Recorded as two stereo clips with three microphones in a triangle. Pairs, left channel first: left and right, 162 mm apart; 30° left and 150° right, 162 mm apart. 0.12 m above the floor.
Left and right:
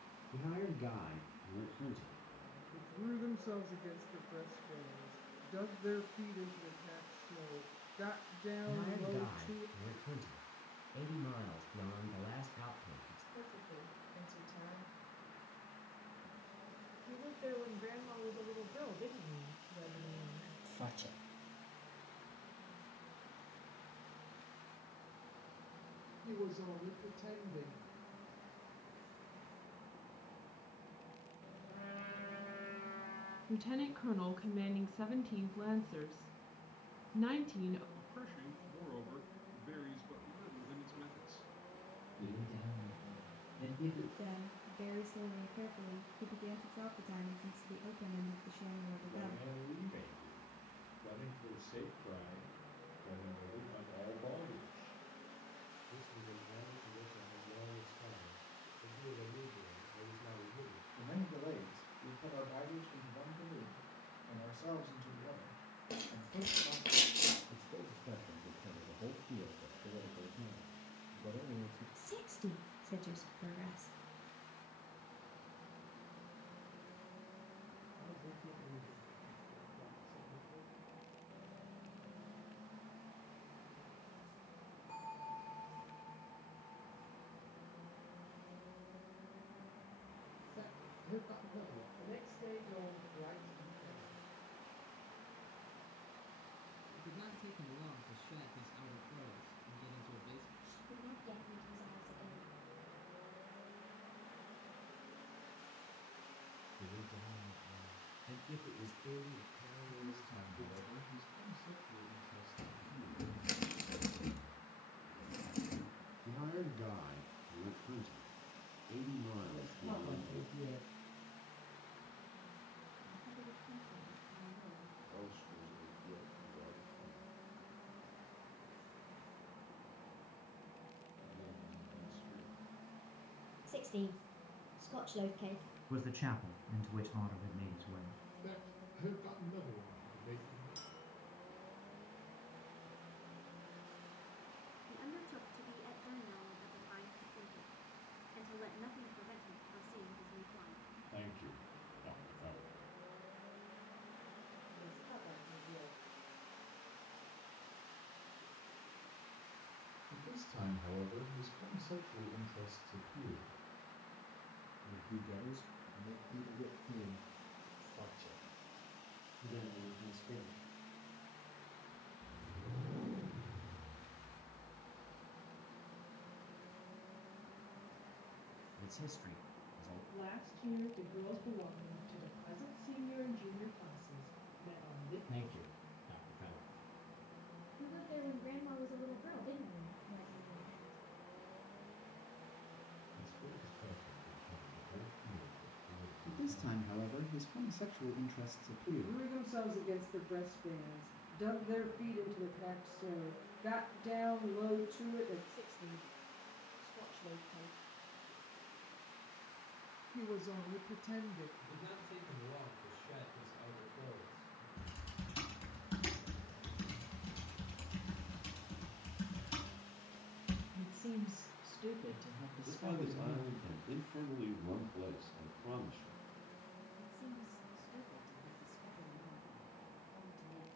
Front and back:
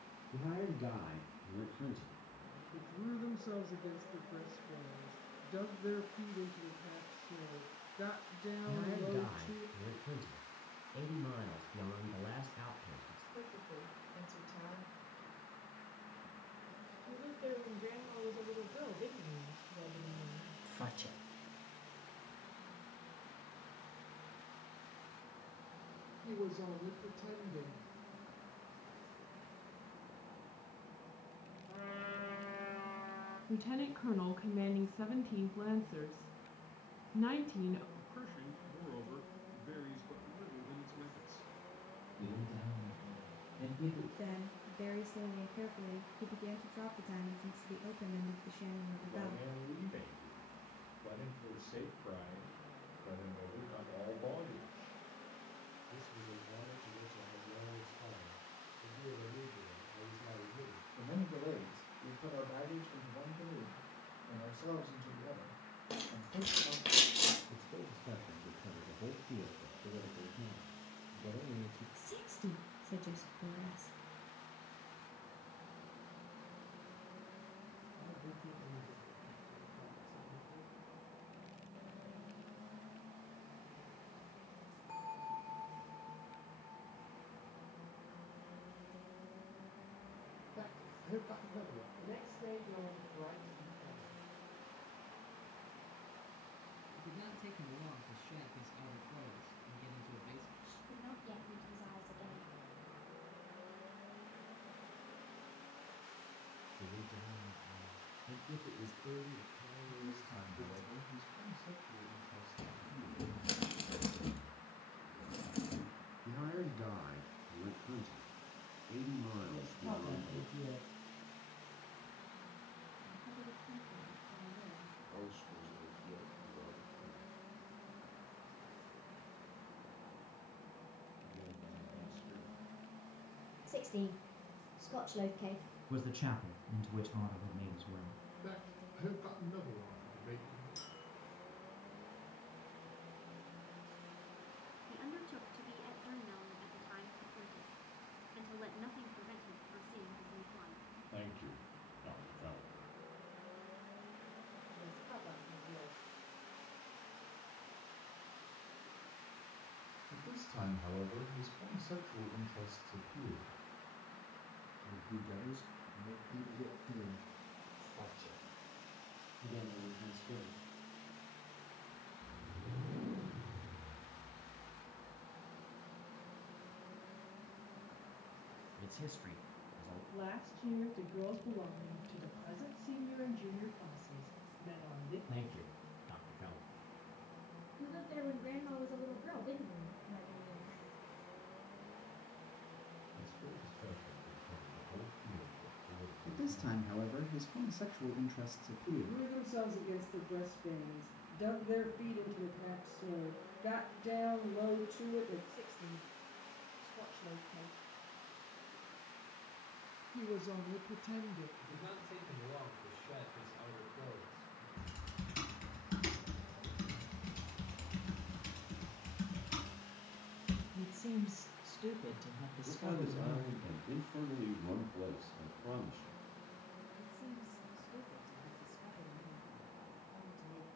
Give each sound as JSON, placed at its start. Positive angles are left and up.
{"t": 0.3, "sound": "a man speaking", "azimuth_deg": 85, "distance_m": 2.0}
{"t": 2.7, "sound": "a woman speaking", "azimuth_deg": -20, "distance_m": 1.9}
{"t": 8.7, "sound": "a man speaking", "azimuth_deg": 135, "distance_m": 1.4}
{"t": 13.3, "sound": "a woman speaking", "azimuth_deg": 80, "distance_m": 5.0}
{"t": 17.1, "sound": "a woman speaking", "azimuth_deg": -145, "distance_m": 1.3}
{"t": 20.6, "sound": "a man speaking", "azimuth_deg": -70, "distance_m": 1.7}
{"t": 26.2, "sound": "a woman speaking", "azimuth_deg": -80, "distance_m": 4.0}
{"t": 31.7, "sound": "a trumpet", "azimuth_deg": 70, "distance_m": 5.0}
{"t": 33.5, "sound": "a woman speaking", "azimuth_deg": -15, "distance_m": 1.0}
{"t": 38.0, "sound": "a man speaking", "azimuth_deg": -20, "distance_m": 1.6}
{"t": 42.2, "sound": "a man speaking", "azimuth_deg": 60, "distance_m": 3.5}
{"t": 44.2, "sound": "a woman speaking", "azimuth_deg": -55, "distance_m": 2.0}
{"t": 49.1, "sound": "a man speaking", "azimuth_deg": 60, "distance_m": 5.0}
{"t": 55.9, "sound": "a man speaking", "azimuth_deg": 65, "distance_m": 6.5}
{"t": 61.0, "sound": "a man speaking", "azimuth_deg": 60, "distance_m": 4.0}
{"t": 65.9, "sound": "a rattle", "azimuth_deg": 80, "distance_m": 4.5}
{"t": 67.5, "sound": "a man speaking", "azimuth_deg": -50, "distance_m": 2.5}
{"t": 72.0, "sound": "a woman speaking", "azimuth_deg": 0, "distance_m": 2.5}
{"t": 78.0, "sound": "a man speaking", "azimuth_deg": 15, "distance_m": 1.8}
{"t": 84.9, "sound": "a bell", "azimuth_deg": 60, "distance_m": 1.5}
{"t": 90.6, "sound": "a man speaking", "azimuth_deg": 95, "distance_m": 6.0}
{"t": 92.0, "sound": "a woman speaking", "azimuth_deg": 50, "distance_m": 4.5}
{"t": 97.0, "sound": "a man speaking", "azimuth_deg": -135, "distance_m": 1.6}
{"t": 100.6, "sound": "a woman speaking", "azimuth_deg": -50, "distance_m": 4.0}
{"t": 106.8, "sound": "a man speaking", "azimuth_deg": -175, "distance_m": 1.1}
{"t": 109.9, "sound": "a man speaking", "azimuth_deg": 85, "distance_m": 5.0}
{"t": 112.6, "sound": "a cupboard door", "azimuth_deg": 80, "distance_m": 0.9}
{"t": 116.2, "sound": "a man speaking", "azimuth_deg": -100, "distance_m": 1.3}
{"t": 119.4, "sound": "a woman speaking", "azimuth_deg": 95, "distance_m": 3.0}
{"t": 123.0, "sound": "a woman speaking", "azimuth_deg": -60, "distance_m": 4.5}
{"t": 125.0, "sound": "a man speaking", "azimuth_deg": -60, "distance_m": 4.0}
{"t": 131.2, "sound": "a man speaking", "azimuth_deg": 75, "distance_m": 6.5}
{"t": 133.7, "sound": "a woman speaking", "azimuth_deg": -45, "distance_m": 2.5}
{"t": 135.9, "sound": "a man speaking", "azimuth_deg": -155, "distance_m": 1.5}
{"t": 138.4, "sound": "a man speaking", "azimuth_deg": 65, "distance_m": 7.5}
{"t": 140.8, "sound": "a clink", "azimuth_deg": -35, "distance_m": 2.5}
{"t": 144.9, "sound": "a woman speaking", "azimuth_deg": 140, "distance_m": 1.1}
{"t": 151.1, "sound": "a man speaking", "azimuth_deg": 65, "distance_m": 4.0}
{"t": 154.7, "sound": "a woman speaking", "azimuth_deg": 75, "distance_m": 6.5}
{"t": 160.1, "sound": "a man speaking", "azimuth_deg": -80, "distance_m": 4.5}
{"t": 164.8, "sound": "a man speaking", "azimuth_deg": 90, "distance_m": 5.0}
{"t": 167.8, "sound": "a man speaking", "azimuth_deg": -85, "distance_m": 4.0}
{"t": 169.4, "sound": "a man speaking", "azimuth_deg": 70, "distance_m": 3.5}
{"t": 172.2, "sound": "a whoosh", "azimuth_deg": -140, "distance_m": 0.8}
{"t": 178.8, "sound": "a man speaking", "azimuth_deg": 140, "distance_m": 1.4}
{"t": 180.1, "sound": "a woman speaking", "azimuth_deg": 65, "distance_m": 5.5}
{"t": 185.3, "sound": "a man speaking", "azimuth_deg": 85, "distance_m": 6.0}
{"t": 187.8, "sound": "a woman speaking", "azimuth_deg": 55, "distance_m": 5.5}
{"t": 193.2, "sound": "a man speaking", "azimuth_deg": 60, "distance_m": 6.0}
{"t": 196.2, "sound": "a man speaking", "azimuth_deg": 80, "distance_m": 1.7}
{"t": 198.9, "sound": "a woman speaking", "azimuth_deg": -10, "distance_m": 2.5}
{"t": 205.5, "sound": "a woman speaking", "azimuth_deg": 50, "distance_m": 3.0}
{"t": 210.1, "sound": "a woman speaking", "azimuth_deg": 30, "distance_m": 1.2}
{"t": 211.6, "sound": "a man speaking", "azimuth_deg": 65, "distance_m": 7.5}
{"t": 214.8, "sound": "typing on a keyboard", "azimuth_deg": 45, "distance_m": 3.0}
{"t": 220.7, "sound": "a woman speaking", "azimuth_deg": -60, "distance_m": 3.0}
{"t": 222.7, "sound": "a man speaking", "azimuth_deg": -80, "distance_m": 2.5}
{"t": 226.9, "sound": "a woman speaking", "azimuth_deg": 55, "distance_m": 3.0}